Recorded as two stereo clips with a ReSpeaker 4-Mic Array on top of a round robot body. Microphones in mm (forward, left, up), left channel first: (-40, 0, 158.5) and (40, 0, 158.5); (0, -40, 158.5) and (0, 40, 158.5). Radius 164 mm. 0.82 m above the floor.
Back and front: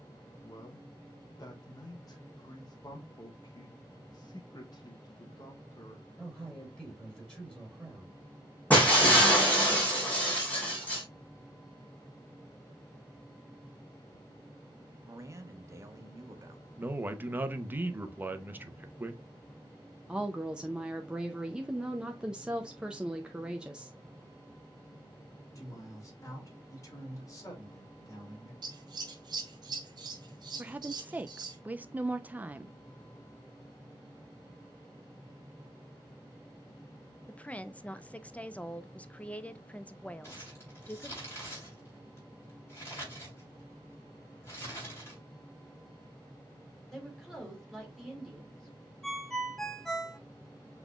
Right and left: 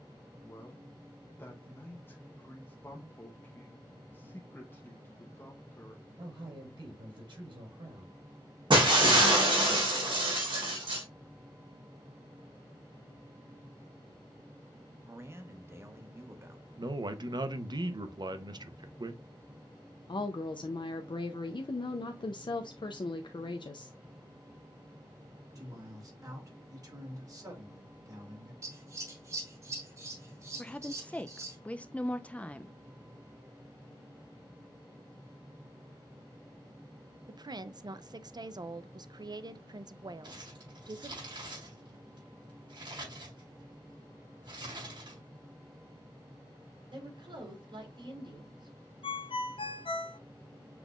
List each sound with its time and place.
0.4 s a man speaking: 150° right, 1.0 m
6.2 s a man speaking: 100° left, 4 m
8.7 s breaking glass: 105° left, 2.5 m
15.1 s a man speaking: 40° left, 1.2 m
16.8 s a man speaking: 65° left, 0.9 m
20.1 s a woman speaking: 80° right, 0.6 m
25.6 s a man speaking: 130° left, 2.5 m
28.6 s scissors: 35° left, 0.8 m
30.6 s a woman speaking: 40° right, 0.5 m
37.3 s a woman speaking: 105° left, 0.6 m
40.2 s crumpling: 120° left, 3.5 m
46.9 s a woman speaking: 95° left, 3 m
49.0 s a ringtone: 95° right, 0.6 m